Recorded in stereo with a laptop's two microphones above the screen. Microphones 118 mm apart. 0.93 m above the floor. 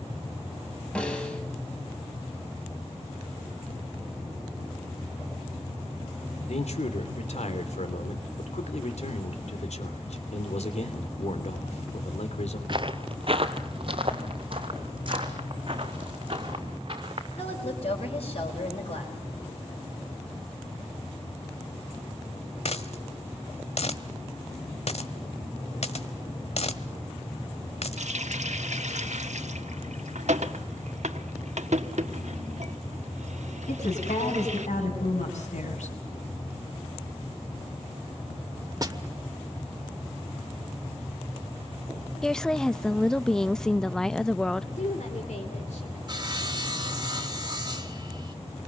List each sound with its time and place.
0.9 s a snare drum: 10° left (ahead or behind), 6 m
6.5 s a man speaking: 65° left (ahead or behind), 3 m
12.7 s footsteps: 40° right (ahead or behind), 1.1 m
17.4 s a woman speaking: 60° left (ahead or behind), 5 m
22.6 s a dropped coin: 65° left (ahead or behind), 1.3 m
28.0 s a running tap: 75° right (ahead or behind), 1.4 m
33.7 s a woman speaking: 90° left, 6.5 m
38.8 s a snare drum: 30° right (ahead or behind), 1.1 m
42.2 s a woman speaking: 5° left (ahead or behind), 0.6 m
44.8 s a woman speaking: 80° left, 3 m
46.1 s sawing: 40° right (ahead or behind), 2.5 m